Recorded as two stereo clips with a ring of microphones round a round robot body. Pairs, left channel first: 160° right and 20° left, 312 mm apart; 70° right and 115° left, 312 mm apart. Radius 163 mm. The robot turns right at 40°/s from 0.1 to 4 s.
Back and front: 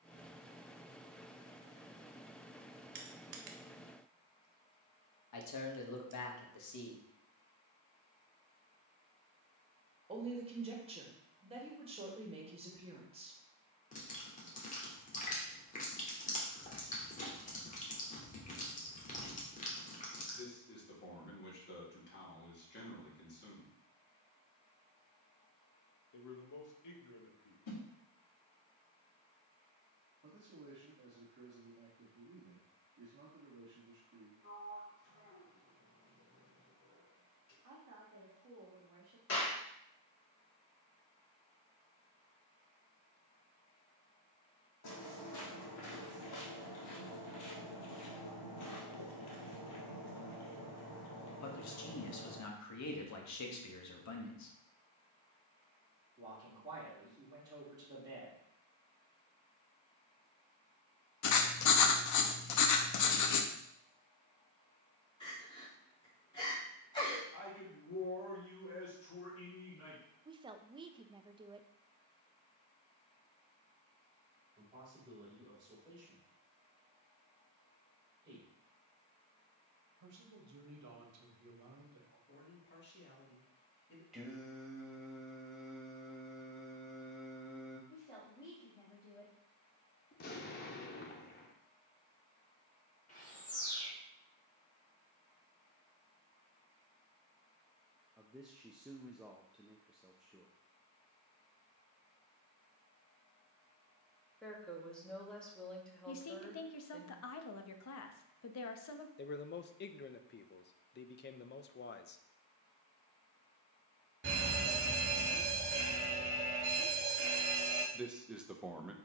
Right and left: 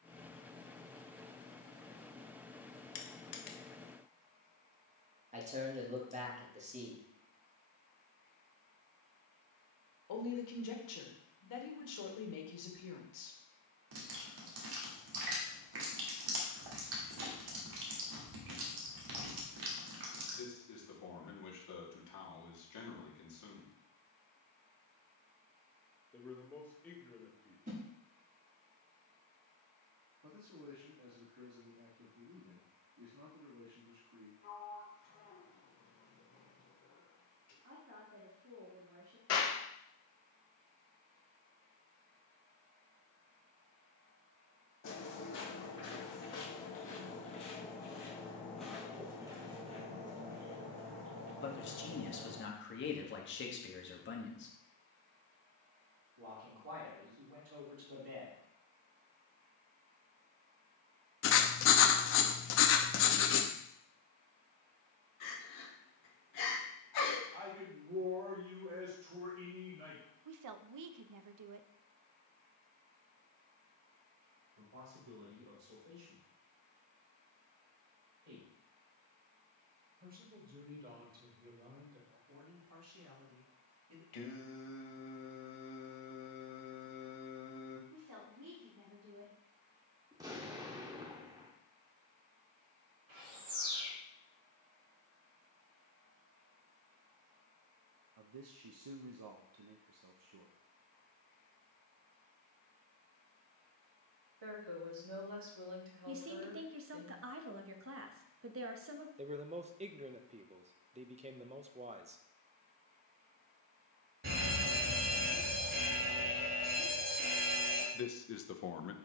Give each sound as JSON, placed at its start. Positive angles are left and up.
{"t": 3.0, "sound": "crushing", "azimuth_deg": -35, "distance_m": 0.9}
{"t": 5.3, "sound": "a man speaking", "azimuth_deg": 180, "distance_m": 1.3}
{"t": 10.1, "sound": "a woman speaking", "azimuth_deg": -50, "distance_m": 1.6}
{"t": 13.9, "sound": "dripping", "azimuth_deg": 135, "distance_m": 1.4}
{"t": 20.3, "sound": "a man speaking", "azimuth_deg": -100, "distance_m": 2.0}
{"t": 26.1, "sound": "a man speaking", "azimuth_deg": -150, "distance_m": 1.2}
{"t": 27.7, "sound": "a whoosh", "azimuth_deg": 180, "distance_m": 1.9}
{"t": 30.2, "sound": "a man speaking", "azimuth_deg": 75, "distance_m": 1.5}
{"t": 34.4, "sound": "a sliding door", "azimuth_deg": -110, "distance_m": 3.5}
{"t": 37.6, "sound": "a woman speaking", "azimuth_deg": 60, "distance_m": 1.5}
{"t": 39.3, "sound": "a clap", "azimuth_deg": -110, "distance_m": 2.5}
{"t": 44.8, "sound": "footsteps", "azimuth_deg": -120, "distance_m": 3.0}
{"t": 51.4, "sound": "a man speaking", "azimuth_deg": -120, "distance_m": 1.3}
{"t": 56.2, "sound": "a man speaking", "azimuth_deg": 100, "distance_m": 3.5}
{"t": 61.2, "sound": "writing", "azimuth_deg": -120, "distance_m": 0.7}
{"t": 65.2, "sound": "crying", "azimuth_deg": -85, "distance_m": 3.0}
{"t": 67.3, "sound": "a man speaking", "azimuth_deg": 155, "distance_m": 1.8}
{"t": 70.2, "sound": "a woman speaking", "azimuth_deg": 95, "distance_m": 0.5}
{"t": 74.6, "sound": "a man speaking", "azimuth_deg": 100, "distance_m": 3.5}
{"t": 80.0, "sound": "a man speaking", "azimuth_deg": 50, "distance_m": 1.6}
{"t": 82.3, "sound": "a man speaking", "azimuth_deg": 150, "distance_m": 2.0}
{"t": 84.1, "sound": "singing", "azimuth_deg": -65, "distance_m": 1.2}
{"t": 87.9, "sound": "a woman speaking", "azimuth_deg": 125, "distance_m": 3.5}
{"t": 90.1, "sound": "an explosion", "azimuth_deg": 180, "distance_m": 0.5}
{"t": 93.1, "sound": "a bird", "azimuth_deg": 135, "distance_m": 3.0}
{"t": 98.2, "sound": "a man speaking", "azimuth_deg": 110, "distance_m": 0.6}
{"t": 104.4, "sound": "a woman speaking", "azimuth_deg": 115, "distance_m": 1.5}
{"t": 106.1, "sound": "a woman speaking", "azimuth_deg": 160, "distance_m": 0.8}
{"t": 109.2, "sound": "a man speaking", "azimuth_deg": 170, "distance_m": 0.5}
{"t": 114.2, "sound": "a fire alarm", "azimuth_deg": 70, "distance_m": 2.5}
{"t": 117.9, "sound": "a man speaking", "azimuth_deg": -65, "distance_m": 0.7}